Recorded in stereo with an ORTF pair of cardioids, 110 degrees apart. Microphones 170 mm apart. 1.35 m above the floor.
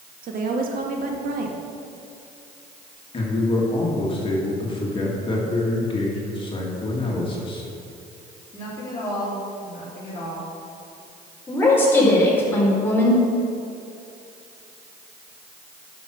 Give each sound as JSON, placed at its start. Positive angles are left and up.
{"t": 0.2, "sound": "a woman speaking", "azimuth_deg": -55, "distance_m": 2.0}
{"t": 3.1, "sound": "a man speaking", "azimuth_deg": 30, "distance_m": 2.5}
{"t": 8.5, "sound": "a woman speaking", "azimuth_deg": 20, "distance_m": 3.5}
{"t": 11.5, "sound": "a woman speaking", "azimuth_deg": 15, "distance_m": 4.0}